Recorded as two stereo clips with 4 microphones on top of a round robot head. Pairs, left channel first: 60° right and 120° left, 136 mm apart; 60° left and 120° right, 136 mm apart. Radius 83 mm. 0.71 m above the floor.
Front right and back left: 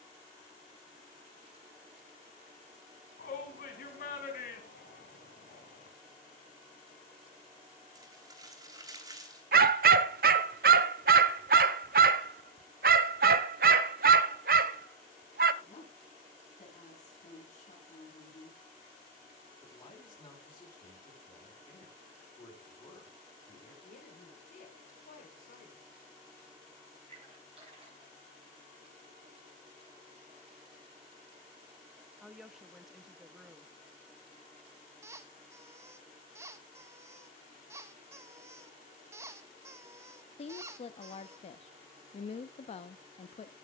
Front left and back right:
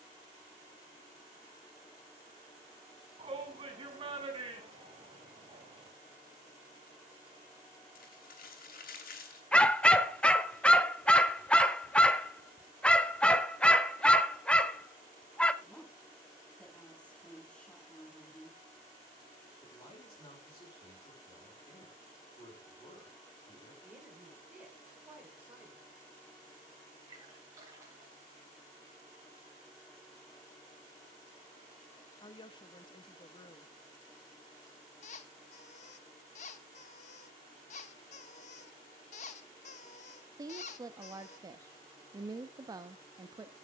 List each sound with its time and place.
3.2 s a shout: 70° right, 5 m
8.0 s crumpling: 60° left, 3.5 m
9.5 s a dog barking: 140° left, 0.8 m
15.6 s a woman speaking: 25° right, 7 m
19.6 s a man speaking: 5° right, 7.5 m
23.8 s a woman speaking: 45° right, 2.5 m
27.1 s a splash: 170° left, 6 m
32.2 s a woman speaking: 35° left, 1.0 m
35.0 s a squeak: 60° left, 0.7 m
40.4 s a woman speaking: 70° right, 0.7 m